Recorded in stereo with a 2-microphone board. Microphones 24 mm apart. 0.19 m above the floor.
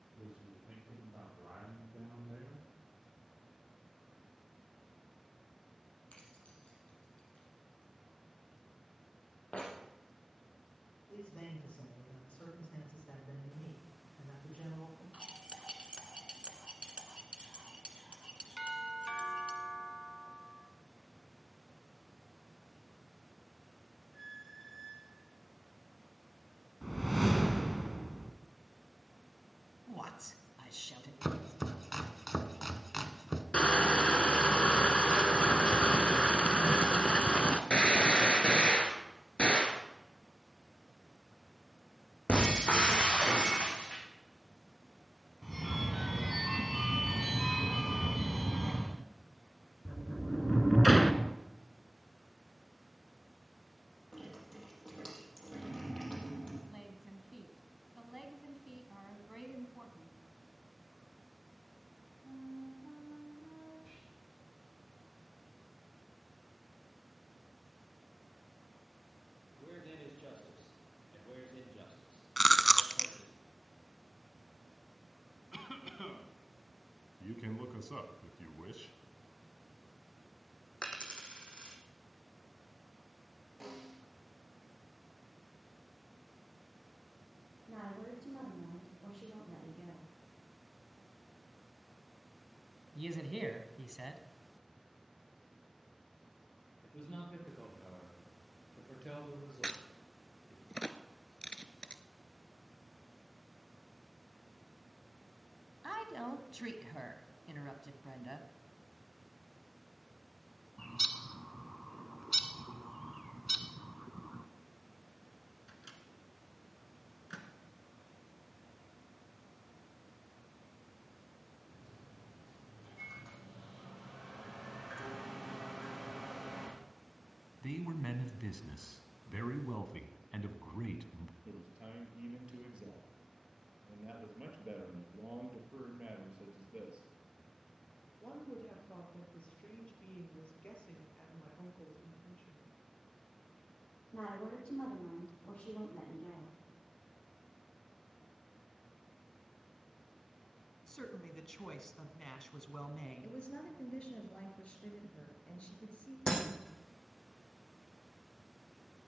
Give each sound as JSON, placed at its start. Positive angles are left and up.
{"t": 0.1, "sound": "a man speaking", "side_deg": -65, "distance_m": 5.5}
{"t": 6.1, "sound": "keys jangling", "side_deg": 65, "distance_m": 4.5}
{"t": 11.1, "sound": "a man speaking", "side_deg": 80, "distance_m": 9.0}
{"t": 15.1, "sound": "cutlery clinking", "side_deg": -55, "distance_m": 1.4}
{"t": 18.6, "sound": "a doorbell", "side_deg": 5, "distance_m": 2.5}
{"t": 24.1, "sound": "a squeak", "side_deg": -35, "distance_m": 2.5}
{"t": 26.8, "sound": "a whoosh", "side_deg": 25, "distance_m": 1.7}
{"t": 29.9, "sound": "a man speaking", "side_deg": 20, "distance_m": 1.2}
{"t": 31.2, "sound": "chopping", "side_deg": 25, "distance_m": 0.9}
{"t": 33.5, "sound": "crushing", "side_deg": 60, "distance_m": 0.9}
{"t": 37.7, "sound": "a gunshot", "side_deg": 55, "distance_m": 1.2}
{"t": 42.3, "sound": "breaking glass", "side_deg": 70, "distance_m": 4.0}
{"t": 45.4, "sound": "a phone ringing", "side_deg": 15, "distance_m": 0.7}
{"t": 49.9, "sound": "a sliding door", "side_deg": 20, "distance_m": 0.8}
{"t": 54.1, "sound": "dripping", "side_deg": 40, "distance_m": 5.0}
{"t": 56.7, "sound": "a woman speaking", "side_deg": -25, "distance_m": 1.3}
{"t": 62.2, "sound": "a flute", "side_deg": 30, "distance_m": 4.0}
{"t": 63.8, "sound": "whispering", "side_deg": -45, "distance_m": 9.0}
{"t": 69.6, "sound": "a man speaking", "side_deg": 70, "distance_m": 4.0}
{"t": 72.4, "sound": "chewing", "side_deg": 35, "distance_m": 0.6}
{"t": 75.5, "sound": "a cough", "side_deg": 0, "distance_m": 1.4}
{"t": 77.2, "sound": "a man speaking", "side_deg": 20, "distance_m": 1.0}
{"t": 80.8, "sound": "a dropped coin", "side_deg": 40, "distance_m": 2.0}
{"t": 83.6, "sound": "a snare drum", "side_deg": -25, "distance_m": 3.5}
{"t": 87.7, "sound": "a woman speaking", "side_deg": 25, "distance_m": 3.0}
{"t": 93.0, "sound": "a man speaking", "side_deg": 5, "distance_m": 1.1}
{"t": 96.8, "sound": "a man speaking", "side_deg": 45, "distance_m": 4.0}
{"t": 99.6, "sound": "a crack", "side_deg": 50, "distance_m": 0.7}
{"t": 105.8, "sound": "a woman speaking", "side_deg": -10, "distance_m": 1.1}
{"t": 110.8, "sound": "a bird", "side_deg": 30, "distance_m": 1.0}
{"t": 115.7, "sound": "a microwave", "side_deg": -25, "distance_m": 1.6}
{"t": 121.7, "sound": "a microwave", "side_deg": -40, "distance_m": 7.0}
{"t": 127.6, "sound": "a man speaking", "side_deg": 20, "distance_m": 1.0}
{"t": 131.4, "sound": "a man speaking", "side_deg": -45, "distance_m": 3.0}
{"t": 138.2, "sound": "a woman speaking", "side_deg": 65, "distance_m": 3.5}
{"t": 144.1, "sound": "a woman speaking", "side_deg": 75, "distance_m": 8.0}
{"t": 150.9, "sound": "a man speaking", "side_deg": 30, "distance_m": 1.4}
{"t": 153.2, "sound": "a woman speaking", "side_deg": 55, "distance_m": 2.5}
{"t": 156.3, "sound": "breaking glass", "side_deg": 30, "distance_m": 4.0}